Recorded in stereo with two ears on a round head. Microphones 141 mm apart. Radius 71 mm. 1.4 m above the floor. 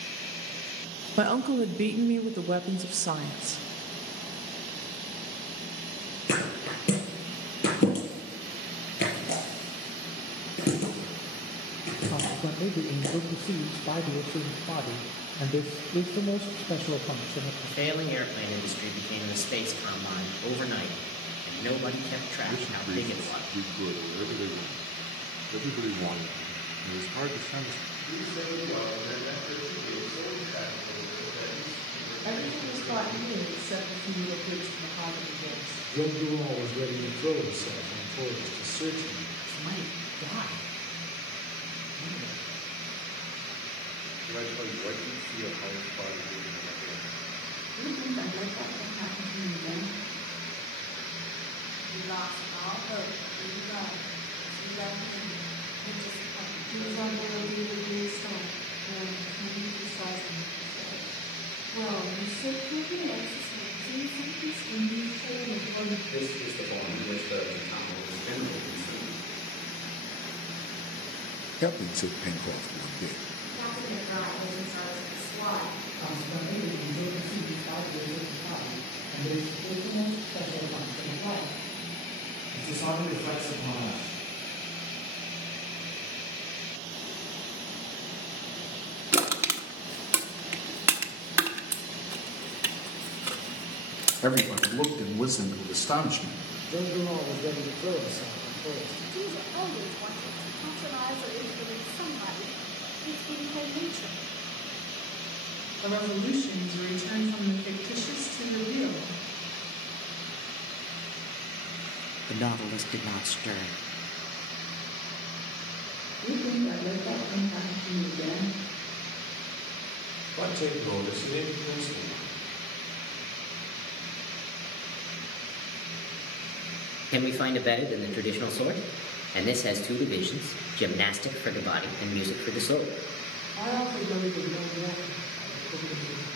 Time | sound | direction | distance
1.2 | a woman speaking | 50° right (ahead or behind) | 0.5 m
6.3 | a thud | 70° left (ahead or behind) | 5 m
12.1 | a man speaking | 35° left (ahead or behind) | 0.8 m
17.6 | a man speaking | 60° left (ahead or behind) | 1.4 m
22.4 | a man speaking | 80° right | 0.7 m
27.9 | a man speaking | 65° left (ahead or behind) | 4 m
32.2 | a woman speaking | 40° right (ahead or behind) | 1.5 m
35.9 | a man speaking | 15° right (ahead or behind) | 3 m
39.5 | a man speaking | 45° right (ahead or behind) | 2.0 m
44.3 | a man speaking | 5° right (ahead or behind) | 3 m
47.8 | a woman speaking | 15° right (ahead or behind) | 3 m
51.9 | a woman speaking | 35° left (ahead or behind) | 4 m
56.7 | a woman speaking | 15° left (ahead or behind) | 2.5 m
62.6 | a woman speaking | 60° left (ahead or behind) | 7 m
64.7 | a woman speaking | 30° left (ahead or behind) | 5 m
66.1 | a man speaking | 60° left (ahead or behind) | 5 m
71.6 | a man speaking | 55° left (ahead or behind) | 0.5 m
73.5 | a woman speaking | 60° left (ahead or behind) | 6 m
76.0 | a man speaking | 45° left (ahead or behind) | 4.5 m
82.5 | a man speaking | 40° left (ahead or behind) | 6.5 m
89.1 | crushing | 15° right (ahead or behind) | 0.9 m
94.2 | a man speaking | 20° left (ahead or behind) | 1.6 m
96.7 | a man speaking | 10° right (ahead or behind) | 2.5 m
99.1 | a woman speaking | 40° right (ahead or behind) | 1.1 m
105.8 | a woman speaking | 65° left (ahead or behind) | 3.5 m
112.3 | a man speaking | 55° left (ahead or behind) | 0.6 m
116.2 | a woman speaking | 50° left (ahead or behind) | 4 m
120.4 | a man speaking | 35° left (ahead or behind) | 4.5 m
127.1 | a man speaking | 65° left (ahead or behind) | 1.0 m
133.6 | a woman speaking | 5° right (ahead or behind) | 4 m